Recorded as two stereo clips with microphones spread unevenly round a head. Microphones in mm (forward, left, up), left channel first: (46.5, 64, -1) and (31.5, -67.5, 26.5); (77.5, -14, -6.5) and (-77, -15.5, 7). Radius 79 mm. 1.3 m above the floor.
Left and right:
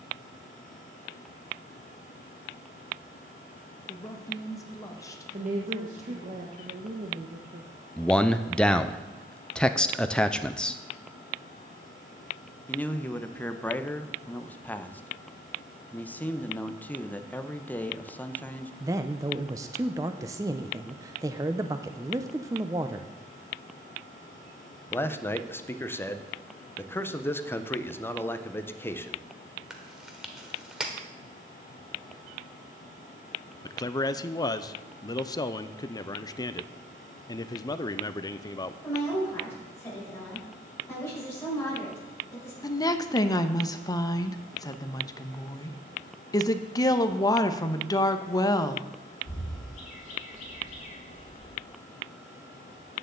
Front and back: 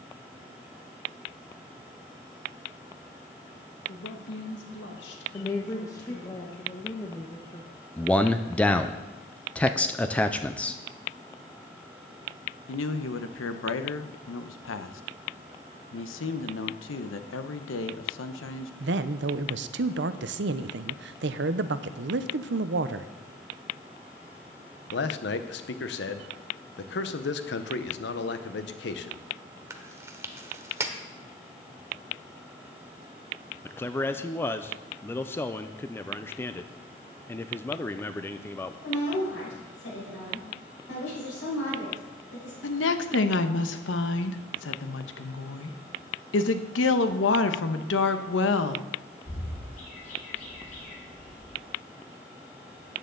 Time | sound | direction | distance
3.9 | a woman speaking | 20° left | 2.0 m
5.3 | a woman speaking | 65° right | 1.0 m
8.0 | a man speaking | 55° left | 0.5 m
12.7 | a man speaking | 5° left | 0.8 m
18.8 | a man speaking | 170° right | 0.6 m
24.9 | a man speaking | 15° left | 0.9 m
29.7 | chewing | 145° right | 1.0 m
33.6 | a man speaking | 65° left | 0.6 m
38.8 | a woman speaking | 10° left | 6.5 m
42.6 | a woman speaking | 20° left | 1.0 m
49.2 | a bird | 45° left | 6.5 m